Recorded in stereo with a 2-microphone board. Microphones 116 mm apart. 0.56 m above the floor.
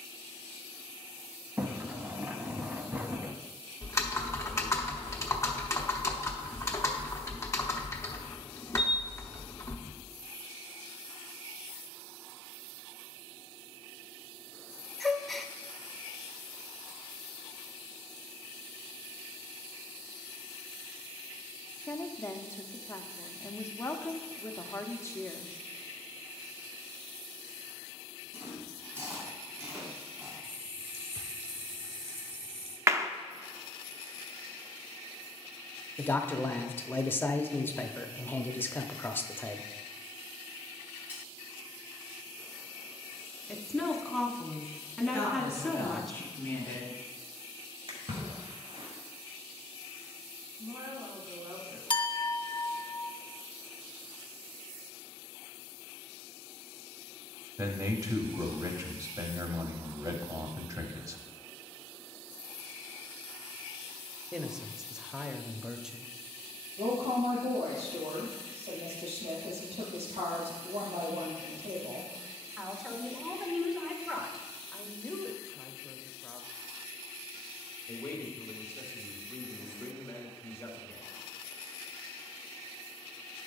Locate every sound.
1.6 s a sliding door: 15° right (ahead or behind), 0.6 m
3.8 s typing on a keyboard: 25° left (ahead or behind), 0.9 m
8.8 s a camera shutter: 40° right (ahead or behind), 1.2 m
15.0 s a gasp: centre (ahead or behind), 0.6 m
21.9 s a woman speaking: 25° left (ahead or behind), 0.8 m
28.3 s chewing: 25° right (ahead or behind), 3 m
30.4 s a running tap: 70° right (ahead or behind), 2.0 m
32.9 s a clap: 25° right (ahead or behind), 0.5 m
36.0 s a man speaking: 20° left (ahead or behind), 0.6 m
41.1 s cutlery clinking: 15° right (ahead or behind), 4 m
43.5 s a woman speaking: centre (ahead or behind), 1.0 m
45.1 s a woman speaking: 20° left (ahead or behind), 3.5 m
47.9 s a splash: 50° right (ahead or behind), 2.0 m
50.6 s a woman speaking: 35° right (ahead or behind), 1.2 m
51.9 s a clink: 45° left (ahead or behind), 0.6 m
57.6 s a man speaking: 30° right (ahead or behind), 1.1 m
64.3 s a man speaking: 5° right (ahead or behind), 0.6 m
66.8 s a woman speaking: 70° right (ahead or behind), 3.5 m
72.6 s a woman speaking: 5° right (ahead or behind), 1.5 m
74.7 s a woman speaking: 15° left (ahead or behind), 0.7 m
77.9 s a man speaking: 25° left (ahead or behind), 2.0 m